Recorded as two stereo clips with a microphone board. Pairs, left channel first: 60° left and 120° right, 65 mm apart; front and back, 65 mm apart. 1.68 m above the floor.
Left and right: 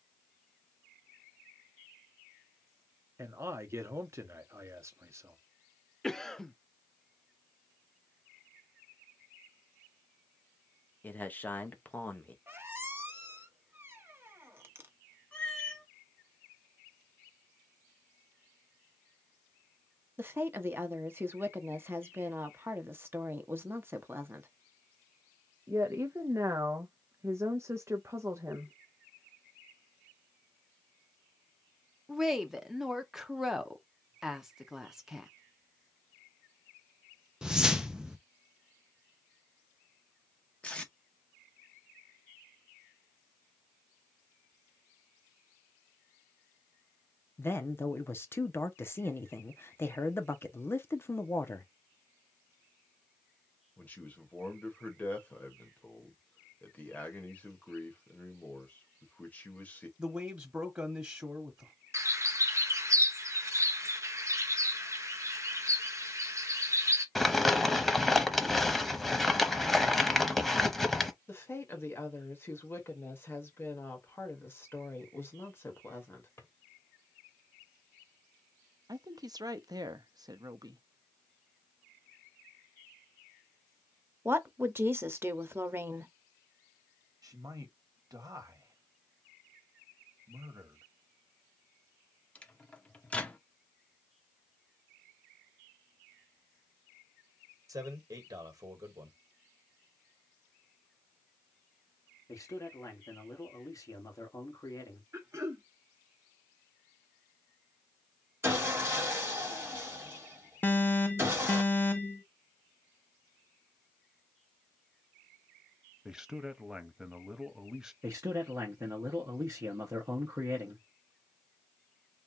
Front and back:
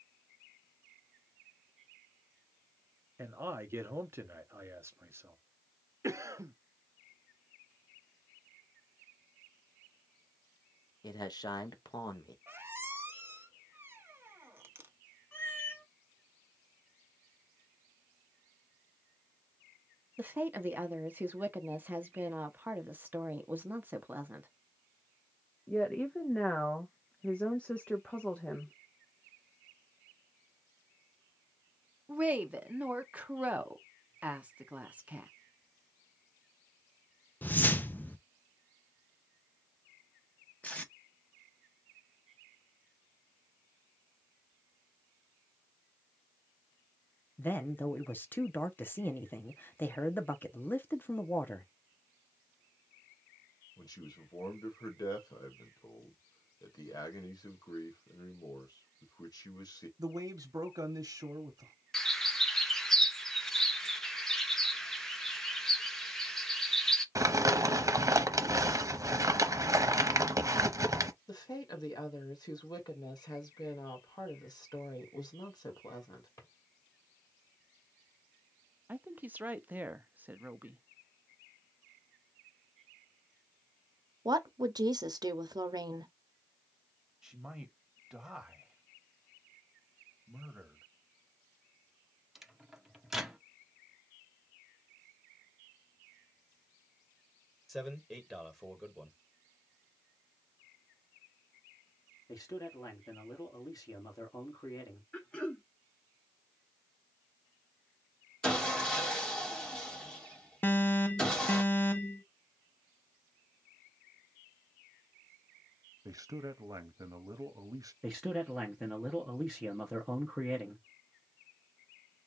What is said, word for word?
And I get home tonight, I asked myself. It has shined upon me. The fate of the others whose wickedness has been a part of the story was not so pleasant. Yet even now, his own sister puzzled him. Raven or crow? Asked the glass cat. Then, though it was too dark to see anything, they heard the bucket lifted from the water. When she was informed of her death, I have been told, that the agonies of grief and remorse with which she was seized. The waves broke on this shore with the... The fate of the others whose wickedness has been a part of the story was not so pleasant. I think he's right there, said Roby. What would Jesus do with Lorraine? She might die. Murdered. Seven, eight dollar for a good one. They stood at length in a little Elysium of their own creating. They stood at length in a little Elysium. They stood at length in a little Elysium of their own creating.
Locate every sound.
3.2 s a man speaking: 145° right, 0.7 m
6.0 s a cough: 145° left, 0.5 m
11.0 s a man speaking: 5° right, 0.8 m
12.5 s a squeak: 150° right, 0.7 m
15.3 s a cat meowing: straight ahead, 1.9 m
20.2 s a woman speaking: 140° right, 0.7 m
25.7 s a woman speaking: 75° right, 0.5 m
32.1 s a woman speaking: 160° left, 0.6 m
37.4 s a whoosh: 45° right, 0.5 m
40.6 s tape being pulled: 25° left, 0.9 m
47.4 s a man speaking: 40° left, 0.7 m
53.8 s a man speaking: 5° right, 1.5 m
60.0 s a man speaking: 175° left, 1.0 m
61.9 s a bird: 85° right, 0.7 m
67.2 s crumpling: 150° left, 0.7 m
71.3 s a woman speaking: 5° left, 1.6 m
76.4 s a drawer: 20° left, 2.5 m
78.9 s a woman speaking: 120° right, 0.6 m
84.2 s a woman speaking: 175° right, 0.8 m
87.2 s a man speaking: 100° right, 1.3 m
92.3 s a microwave: 100° left, 0.6 m
97.7 s a man speaking: 90° right, 1.3 m
102.3 s a man speaking: 25° left, 1.6 m
105.1 s throat clearing: 75° right, 1.1 m
108.4 s sawing: 75° right, 1.4 m
110.6 s an alarm: 25° left, 0.6 m
116.0 s a man speaking: 160° left, 0.8 m
118.0 s a man speaking: 95° right, 0.9 m